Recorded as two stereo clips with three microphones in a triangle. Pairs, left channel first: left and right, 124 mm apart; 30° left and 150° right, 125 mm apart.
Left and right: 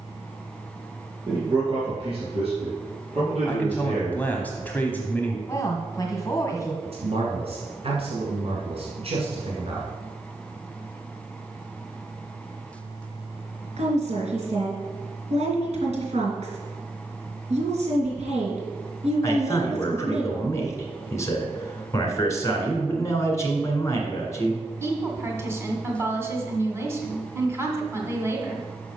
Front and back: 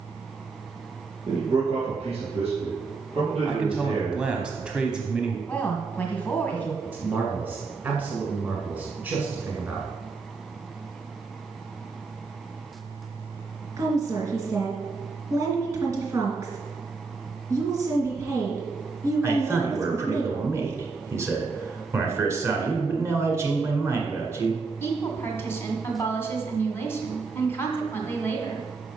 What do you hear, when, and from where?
1.3 s a man speaking: 135° right, 3 m; by 4.3 s 110° right, 4 m
3.5 s a man speaking: 140° left, 1.0 m
5.5 s a woman speaking: 95° left, 1.4 m
6.8 s a man speaking: 75° right, 1.8 m
13.8 s a woman speaking: 90° right, 3 m
19.2 s a man speaking: 150° left, 1.8 m
24.8 s a woman speaking: 30° right, 1.7 m